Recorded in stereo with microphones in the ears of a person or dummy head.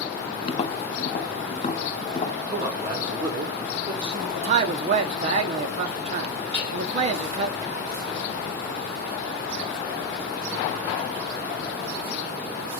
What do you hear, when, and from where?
0.5 s tapping: 50° left (ahead or behind), 0.7 m
2.5 s a man speaking: 40° right (ahead or behind), 2 m
4.4 s a man speaking: 45° right (ahead or behind), 0.7 m
6.5 s dishes clattering: 10° left (ahead or behind), 4 m